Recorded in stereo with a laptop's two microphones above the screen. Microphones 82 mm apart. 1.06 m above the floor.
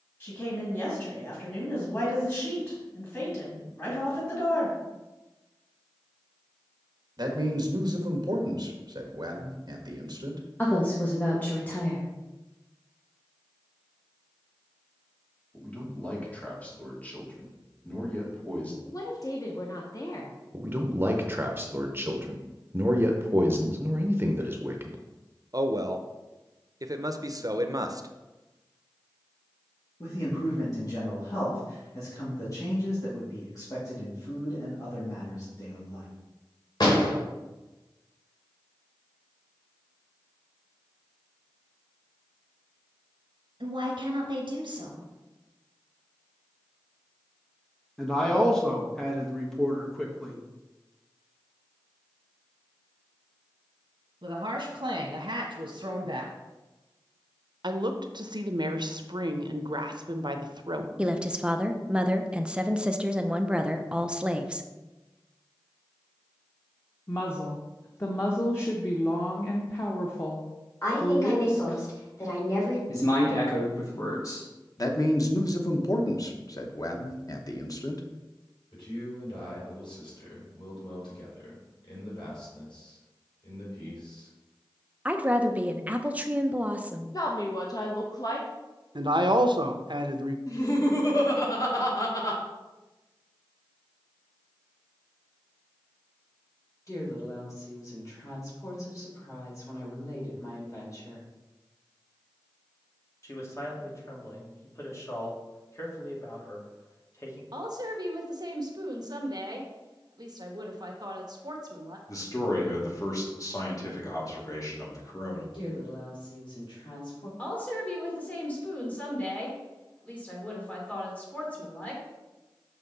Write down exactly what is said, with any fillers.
She came in yesterday afternoon as white as a sheet, and fainted right off at the door." That means news of importance, said Webb at the instant. Agos was about to retire. But we don't like traps that are children, nor yet poison. What if David were not there? But we don't like traps that are children, nor yet poisons, nor anything that is wicked. Oh well, if it must be so, it must. With the improvement in general health has come the changes that would be expected in food and other matters of daily life. And why cannot they do so? And I also, added the reporter quickly. With a harsh clang, the hatch was thrown back. I looked to see the mayor spring and grasp him by the throat. He left his father, mother, and seven sisters and one brother, all slaves. Muzzle. The muzzle should be long and powerful. I the think lips... I may boast that I never... His mind echoed with words. That means news of importance, said Webb at the instant. But you and I, little sister, will dwell together in the vastness, in the peace. I'd rather be an apple tree in blossom. Tell me what I look like. And I also, added the reporter. Dear little Elsie was in transports of surprise when I related my adventure. She was silently trembling. He put a shawl carefully about her, taking... I'll serve you with the same spoon someday. At least I would if I thought it sportsmanlike. The story of the first scientific observation of the corona. Dear little Elsie was in transport... I'll serve you with the same spoon someday. At least I would if I thought it sportsmanlike.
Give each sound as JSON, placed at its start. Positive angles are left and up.
{"t": 0.2, "sound": "a woman speaking", "side_deg": 45, "distance_m": 2.0}
{"t": 7.2, "sound": "a man speaking", "side_deg": -55, "distance_m": 1.5}
{"t": 10.6, "sound": "a woman speaking", "side_deg": 20, "distance_m": 1.3}
{"t": 15.5, "sound": "a man speaking", "side_deg": 20, "distance_m": 2.5}
{"t": 18.9, "sound": "a woman speaking", "side_deg": 45, "distance_m": 0.8}
{"t": 20.5, "sound": "a man speaking", "side_deg": -25, "distance_m": 0.6}
{"t": 25.5, "sound": "a man speaking", "side_deg": -45, "distance_m": 0.5}
{"t": 30.0, "sound": "a man speaking", "side_deg": 45, "distance_m": 2.5}
{"t": 36.8, "sound": "a door slam", "side_deg": 60, "distance_m": 3.0}
{"t": 43.6, "sound": "a woman speaking", "side_deg": -70, "distance_m": 1.9}
{"t": 48.0, "sound": "a man speaking", "side_deg": 5, "distance_m": 1.4}
{"t": 54.2, "sound": "a woman speaking", "side_deg": -70, "distance_m": 1.1}
{"t": 57.6, "sound": "a woman speaking", "side_deg": -65, "distance_m": 0.7}
{"t": 61.0, "sound": "a woman speaking", "side_deg": -10, "distance_m": 0.7}
{"t": 67.1, "sound": "a woman speaking", "side_deg": 35, "distance_m": 0.7}
{"t": 70.8, "sound": "a woman speaking", "side_deg": 40, "distance_m": 3.5}
{"t": 72.9, "sound": "a man speaking", "side_deg": 40, "distance_m": 1.2}
{"t": 74.8, "sound": "a man speaking", "side_deg": 50, "distance_m": 0.8}
{"t": 78.7, "sound": "a man speaking", "side_deg": 75, "distance_m": 3.5}
{"t": 85.0, "sound": "a woman speaking", "side_deg": -15, "distance_m": 0.8}
{"t": 87.1, "sound": "a woman speaking", "side_deg": 50, "distance_m": 1.0}
{"t": 89.0, "sound": "a man speaking", "side_deg": -70, "distance_m": 0.7}
{"t": 90.5, "sound": "laughter", "side_deg": 45, "distance_m": 2.0}
{"t": 96.9, "sound": "a woman speaking", "side_deg": 40, "distance_m": 3.5}
{"t": 103.2, "sound": "a man speaking", "side_deg": 35, "distance_m": 2.0}
{"t": 107.5, "sound": "a woman speaking", "side_deg": -55, "distance_m": 1.3}
{"t": 112.1, "sound": "a man speaking", "side_deg": 45, "distance_m": 2.0}
{"t": 115.5, "sound": "a woman speaking", "side_deg": 75, "distance_m": 3.0}
{"t": 117.4, "sound": "a woman speaking", "side_deg": 20, "distance_m": 3.0}